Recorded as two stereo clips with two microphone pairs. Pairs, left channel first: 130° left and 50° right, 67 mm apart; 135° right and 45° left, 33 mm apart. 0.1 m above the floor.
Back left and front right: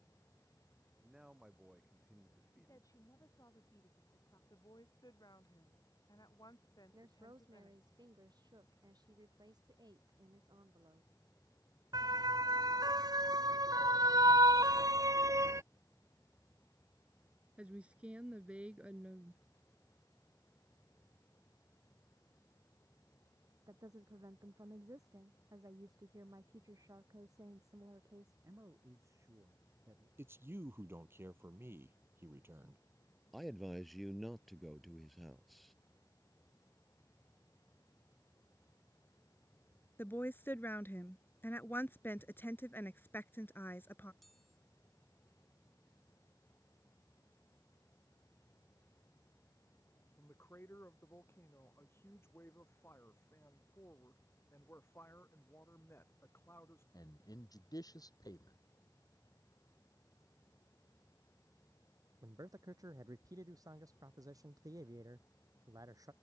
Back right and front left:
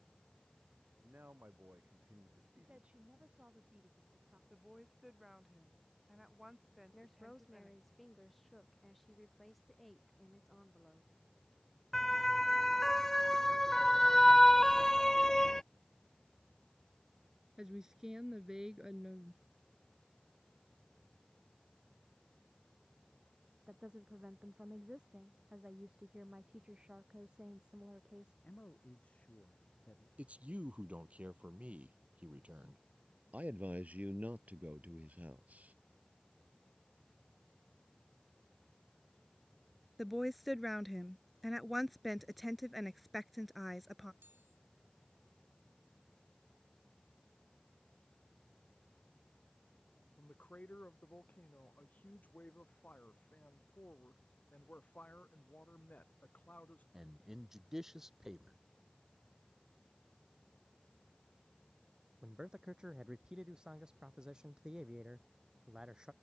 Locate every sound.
1.0 s a man speaking: 30° left
2.5 s a woman speaking: 100° left
4.5 s a woman speaking: 125° left
6.9 s a woman speaking: 50° right
11.9 s a siren: 55° right; by 15.6 s 65° right
17.6 s a woman speaking: 5° right
23.7 s a woman speaking: 20° right
28.4 s a man speaking: 90° right
30.2 s a man speaking: straight ahead
33.3 s a man speaking: 40° left
40.0 s a woman speaking: 130° left
44.2 s a chime: 45° left
50.2 s a woman speaking: 175° right
56.9 s a man speaking: 120° left
62.2 s a man speaking: 25° right